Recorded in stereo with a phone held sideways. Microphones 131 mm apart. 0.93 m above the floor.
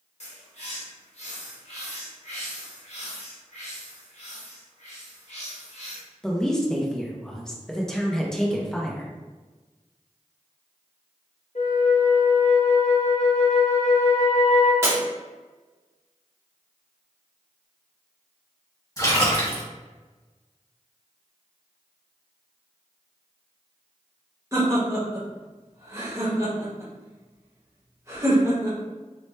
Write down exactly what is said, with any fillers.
The least they feared was that the town had taken fire.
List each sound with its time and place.
0.2 s a bird: 55° left (ahead or behind), 0.9 m
6.2 s a woman speaking: 5° left (ahead or behind), 0.5 m
11.6 s a flute: 60° left (ahead or behind), 0.8 m
14.8 s breaking glass: 20° right (ahead or behind), 1.5 m
19.0 s a splash: 25° left (ahead or behind), 1.4 m
24.5 s laughter: 20° right (ahead or behind), 1.1 m